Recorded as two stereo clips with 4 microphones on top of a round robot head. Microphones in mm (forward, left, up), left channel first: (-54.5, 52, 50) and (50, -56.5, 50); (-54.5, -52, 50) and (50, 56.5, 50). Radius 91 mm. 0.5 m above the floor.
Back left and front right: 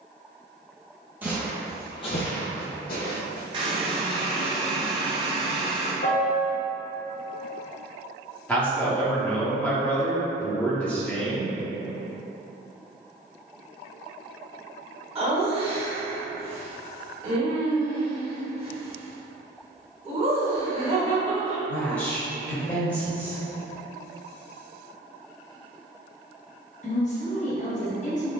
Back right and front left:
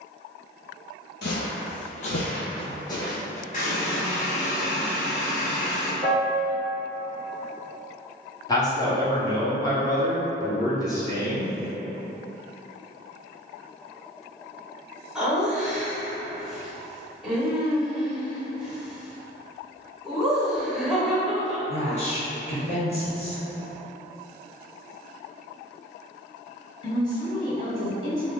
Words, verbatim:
Hast thou ever known, my brother, the word disdain? Oh. Mm. Ooh. Rash defenses. And when somebody else is intimate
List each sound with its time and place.
1.2 s footsteps: 125° right, 0.7 m; by 3.4 s 155° left, 1.5 m
3.5 s a running tap: 100° right, 1.1 m
6.0 s a piano: 155° left, 1.1 m
8.5 s a man speaking: 155° right, 1.4 m
15.2 s laughter: 40° right, 1.5 m
21.7 s a woman speaking: 150° right, 1.6 m
26.8 s a woman speaking: 165° left, 1.8 m